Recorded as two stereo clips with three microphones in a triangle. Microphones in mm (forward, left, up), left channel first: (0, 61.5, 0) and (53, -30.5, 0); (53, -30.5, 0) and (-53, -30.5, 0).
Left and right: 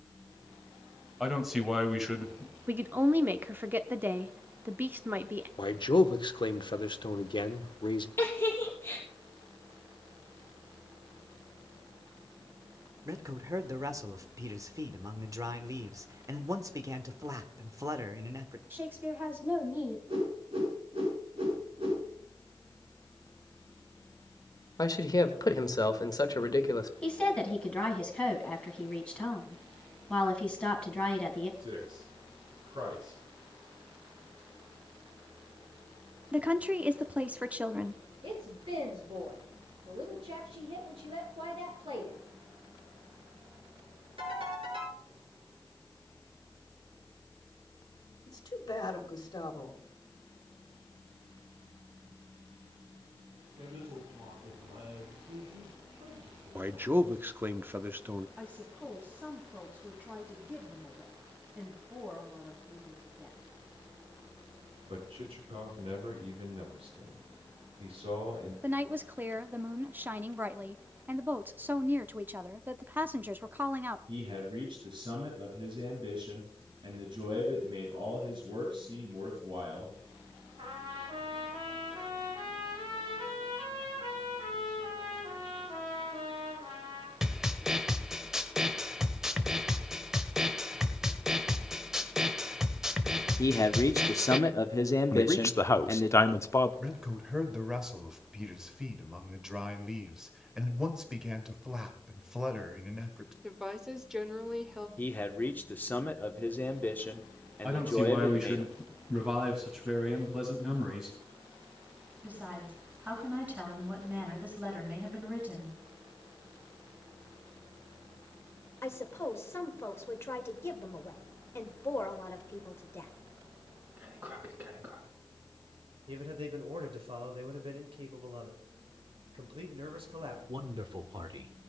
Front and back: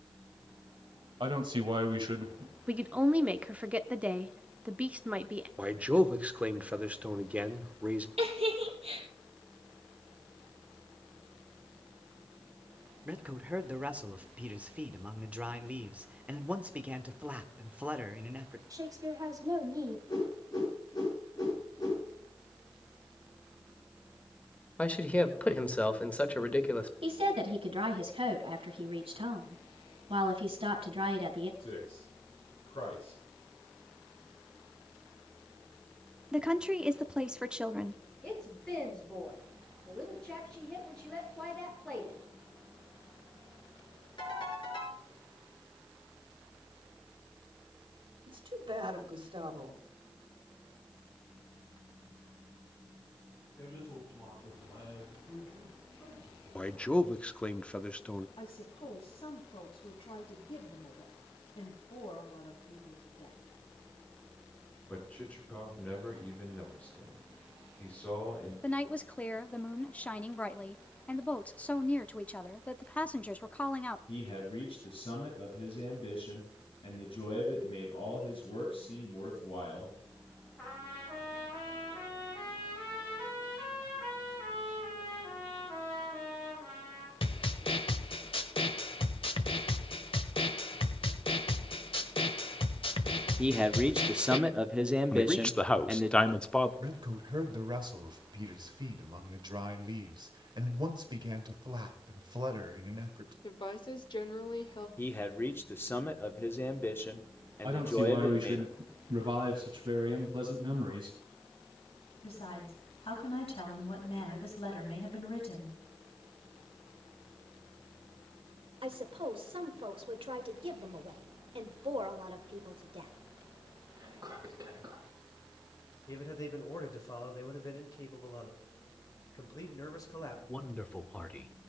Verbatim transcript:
I don't see why we should... We could only make her forget the day. The beast might be... By Jove, exclaimed Featherstone again, raising... Redcoat heard the rustle of Peter's feet among the dry leaves, and at once began to flap and flutter in an effort. Shakespeare has no need. Why should he have put himself in such a ridiculous... He said that he could dry his coat after he reached home, while if he stopped to dry it at the... This. Christ. The country is the place for children. It's Ben's boy, the little chap she hit when she let fly that plate. It's too bad of Gustavo. By Jove, exclaimed Featherstone. I suppose some folks would try to give them away and bore one of Peter to death. But Chichikov never even noticed him. He saw in... The night was clear, the moon shining brightly, and the boats so near to each other that the passengers were calling out. He had reached the summit of his ambition, and the joy of it made all his work seem worthwhile. He had reached the summit of his ambition. When they reached the house, and the Diamond Spot... Redcoat heard the rustle of Peter's feet among the dry leaves, and at once began to flap and flutter in an effort. Devices generally help... He had reached the summit of his ambition, and I don't see why we should revive such very unpleasant memories. Besides, how can I tell in what manner this letter may have been written? I suppose some folks would try to give them away and bore a lot of people to death. Even had they been ordered to follow, they would have been incapable of it. Complete nervous collapse. Wonderful party.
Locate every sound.
1.2 s a man speaking: 145° right, 2 m
2.7 s a woman speaking: 115° right, 0.7 m
5.6 s a man speaking: 110° left, 1.0 m
8.2 s a giggle: 170° right, 3 m
13.1 s a man speaking: 105° right, 1.3 m
18.7 s a woman speaking: 125° right, 3 m
20.1 s a whoosh: 50° right, 7 m
24.8 s a man speaking: 75° left, 1.4 m
27.0 s a woman speaking: 160° right, 3.5 m
31.6 s a man speaking: 35° right, 6.5 m
36.3 s a woman speaking: 110° right, 0.8 m
38.2 s a woman speaking: 80° right, 7.5 m
44.2 s a ringtone: 40° right, 7 m
48.3 s a woman speaking: 165° left, 2.5 m
53.6 s a man speaking: 65° right, 9 m
56.5 s a man speaking: 60° right, 0.6 m
58.4 s a woman speaking: 15° left, 4 m
64.9 s a man speaking: 75° right, 7 m
68.6 s a woman speaking: 50° right, 0.6 m
74.1 s a man speaking: 25° right, 7.5 m
80.6 s a trumpet: 75° right, 10 m
87.2 s a snare drum: 25° left, 0.9 m
93.4 s a man speaking: 110° left, 1.0 m
95.1 s a man speaking: 75° left, 0.8 m
96.8 s a man speaking: 145° right, 1.8 m
103.4 s a woman speaking: 25° left, 1.4 m
105.0 s a man speaking: 60° left, 1.3 m
107.6 s a man speaking: 140° right, 3 m
112.2 s a woman speaking: 15° left, 5.5 m
118.8 s a woman speaking: straight behind, 1.8 m
124.0 s whispering: 120° right, 4.5 m
126.1 s a man speaking: 50° right, 2 m
130.5 s a man speaking: 70° right, 1.4 m